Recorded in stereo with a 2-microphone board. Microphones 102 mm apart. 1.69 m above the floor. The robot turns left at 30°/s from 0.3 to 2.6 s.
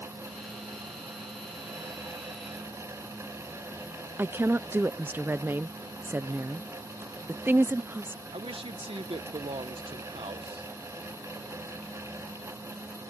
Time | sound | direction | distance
4.2 | a woman speaking | 25° right (ahead or behind) | ?
8.3 | a man speaking | 75° right (ahead or behind) | ?